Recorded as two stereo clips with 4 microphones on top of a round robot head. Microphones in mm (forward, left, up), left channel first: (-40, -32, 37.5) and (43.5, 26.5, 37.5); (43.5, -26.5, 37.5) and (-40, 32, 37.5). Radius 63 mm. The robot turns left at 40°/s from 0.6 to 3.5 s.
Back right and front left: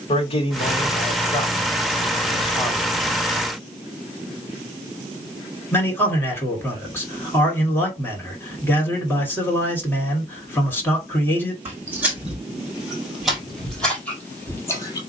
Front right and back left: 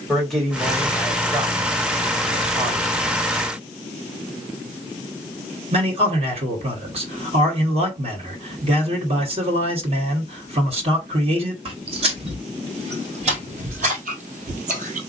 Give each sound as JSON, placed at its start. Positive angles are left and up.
{"t": 0.1, "sound": "a man speaking", "azimuth_deg": -120, "distance_m": 3.0}
{"t": 5.7, "sound": "a man speaking", "azimuth_deg": 145, "distance_m": 2.5}
{"t": 11.7, "sound": "footsteps", "azimuth_deg": 110, "distance_m": 2.5}